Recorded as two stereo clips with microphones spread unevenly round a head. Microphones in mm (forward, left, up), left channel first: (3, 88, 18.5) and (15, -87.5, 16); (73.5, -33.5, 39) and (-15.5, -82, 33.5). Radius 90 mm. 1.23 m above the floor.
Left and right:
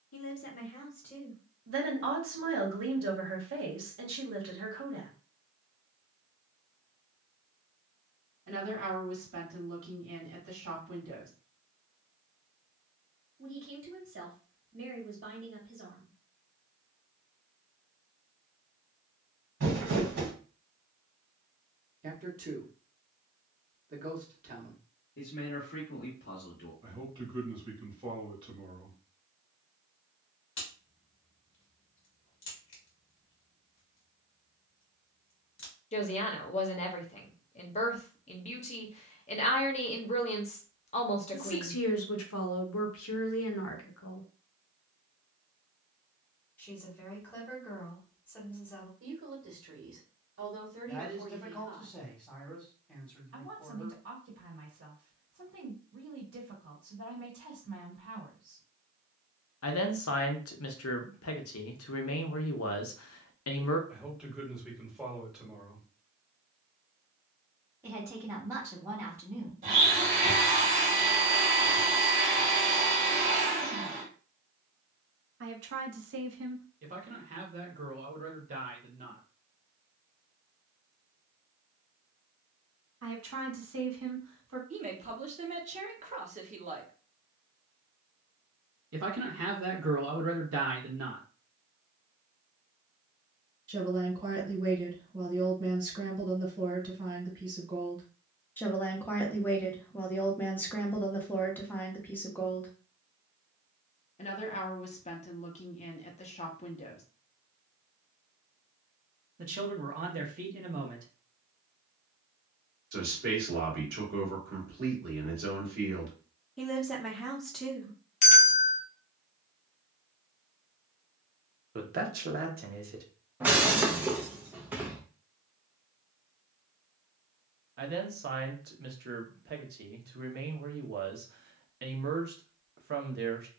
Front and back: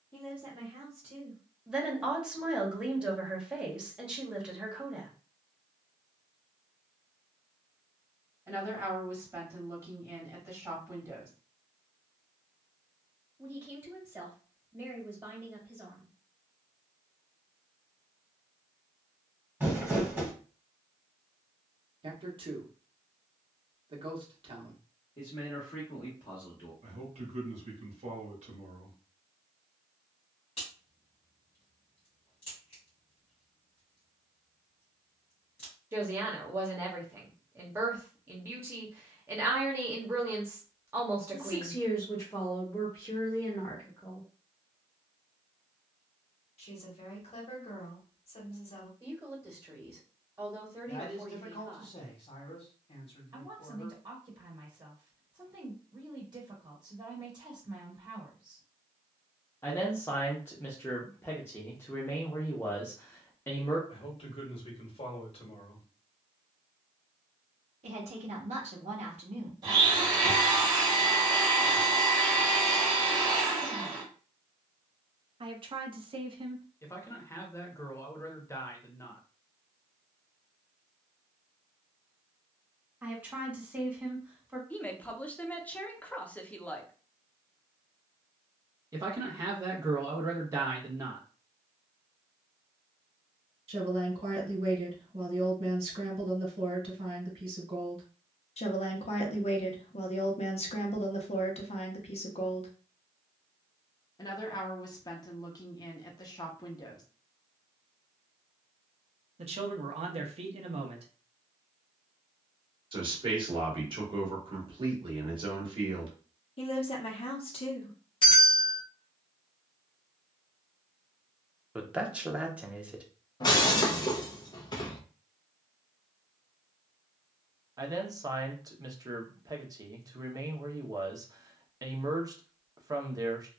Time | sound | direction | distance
0.1 | a woman speaking | 110° left | 0.6 m
1.7 | a woman speaking | 70° right | 1.2 m
8.5 | a woman speaking | 80° right | 1.6 m
13.4 | a woman speaking | 80° right | 1.6 m
19.6 | crumpling | 85° right | 1.7 m
22.0 | a man speaking | 125° right | 1.0 m
25.2 | a man speaking | 70° left | 0.8 m
26.8 | a man speaking | 150° right | 1.3 m
30.6 | a crack | 85° left | 1.1 m
35.9 | a woman speaking | 145° left | 0.7 m
41.3 | a woman speaking | 105° left | 0.7 m
46.6 | a woman speaking | 15° left | 1.3 m
49.0 | a woman speaking | 85° right | 1.5 m
50.9 | a man speaking | 10° left | 1.3 m
53.3 | a woman speaking | 100° right | 1.3 m
59.6 | a man speaking | 105° left | 0.6 m
63.9 | a man speaking | straight ahead | 1.1 m
67.8 | a woman speaking | 160° right | 1.1 m
69.6 | a blender | 115° right | 1.2 m
75.4 | a woman speaking | 115° right | 0.7 m
76.8 | a man speaking | 35° right | 0.9 m
83.0 | a woman speaking | 80° right | 1.6 m
84.7 | a woman speaking | 45° right | 0.8 m
88.9 | a man speaking | 90° right | 0.8 m
93.7 | a woman speaking | 150° right | 1.5 m
98.6 | a woman speaking | 15° left | 0.7 m
104.2 | a woman speaking | 65° left | 0.6 m
109.4 | a man speaking | 135° right | 0.8 m
112.9 | a man speaking | 120° right | 1.2 m
116.6 | a woman speaking | 5° left | 0.9 m
118.2 | a bell | 60° left | 0.7 m
121.8 | a man speaking | 80° right | 0.8 m
123.4 | breaking glass | 5° right | 0.5 m
127.8 | a man speaking | 105° right | 0.8 m